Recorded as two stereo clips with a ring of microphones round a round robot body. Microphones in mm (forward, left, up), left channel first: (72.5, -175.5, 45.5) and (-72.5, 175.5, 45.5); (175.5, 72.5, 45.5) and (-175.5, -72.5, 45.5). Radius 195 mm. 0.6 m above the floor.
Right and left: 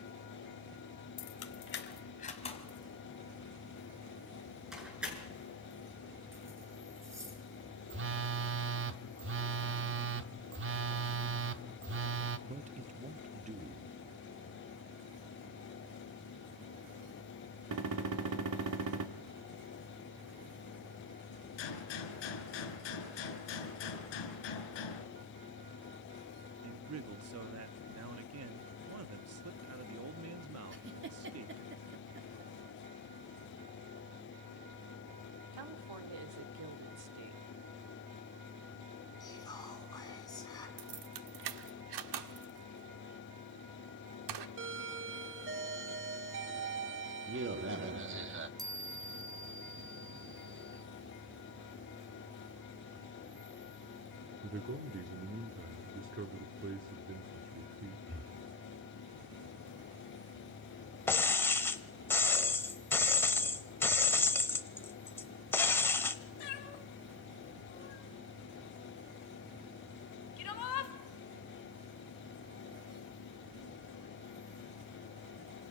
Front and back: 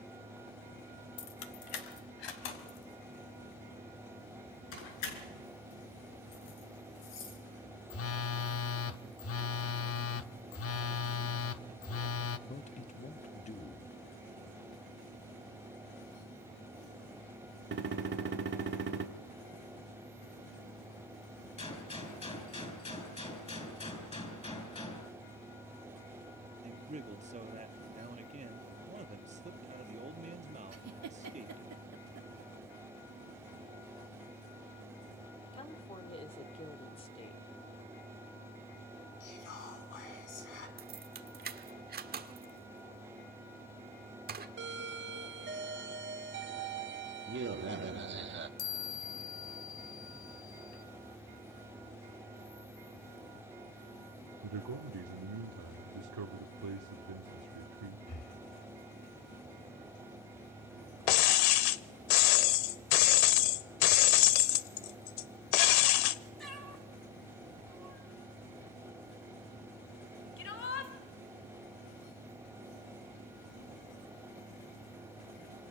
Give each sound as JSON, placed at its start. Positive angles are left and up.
{"t": 1.2, "sound": "keys jangling", "azimuth_deg": -20, "distance_m": 1.9}
{"t": 7.9, "sound": "a phone buzzing", "azimuth_deg": 65, "distance_m": 0.9}
{"t": 12.5, "sound": "a man speaking", "azimuth_deg": 70, "distance_m": 0.6}
{"t": 17.7, "sound": "a gunshot", "azimuth_deg": 145, "distance_m": 1.8}
{"t": 21.6, "sound": "a gunshot", "azimuth_deg": -50, "distance_m": 5.5}
{"t": 26.6, "sound": "a man speaking", "azimuth_deg": 140, "distance_m": 0.9}
{"t": 30.7, "sound": "a giggle", "azimuth_deg": 165, "distance_m": 1.7}
{"t": 35.5, "sound": "a woman speaking", "azimuth_deg": 95, "distance_m": 2.0}
{"t": 39.2, "sound": "whispering", "azimuth_deg": 15, "distance_m": 5.0}
{"t": 40.8, "sound": "keys jangling", "azimuth_deg": 135, "distance_m": 1.2}
{"t": 44.6, "sound": "a doorbell", "azimuth_deg": 155, "distance_m": 1.2}
{"t": 48.6, "sound": "a chime", "azimuth_deg": 35, "distance_m": 1.5}
{"t": 54.4, "sound": "a man speaking", "azimuth_deg": 170, "distance_m": 1.5}
{"t": 58.1, "sound": "breathing", "azimuth_deg": 50, "distance_m": 1.7}
{"t": 61.1, "sound": "breaking glass", "azimuth_deg": 15, "distance_m": 0.8}
{"t": 66.4, "sound": "a cat meowing", "azimuth_deg": -65, "distance_m": 2.5}
{"t": 70.4, "sound": "a shout", "azimuth_deg": -35, "distance_m": 2.5}